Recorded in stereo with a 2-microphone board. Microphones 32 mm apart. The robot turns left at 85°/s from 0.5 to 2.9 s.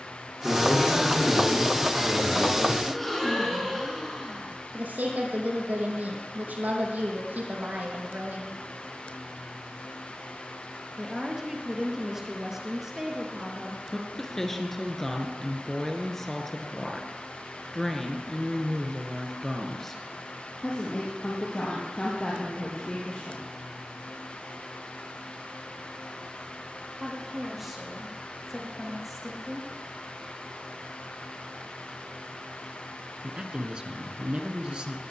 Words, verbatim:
For the sake of the little bird in me, which love of you will keep alive and growing. They are to be put into Mister Weston's stable, Papa. Cook the fish until done in boiling salted water. Drain and remove the large bones. Presently Uncle John jumped out and pulled three fish in. Have a care, sir, said the Colonel stiffly. You're acting this way. You never lose yourself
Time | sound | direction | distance
0.4 | a man speaking | 160° right | 7 m
2.8 | a gasp | 5° left (ahead or behind) | 3 m
4.7 | a woman speaking | 75° right (ahead or behind) | 4.5 m
11.0 | a woman speaking | 15° right (ahead or behind) | 3 m
13.9 | a woman speaking | 10° left (ahead or behind) | 2 m
20.6 | a woman speaking | 40° left (ahead or behind) | 4 m
27.0 | a woman speaking | 5° right (ahead or behind) | 6 m
33.2 | a man speaking | 35° right (ahead or behind) | 1.6 m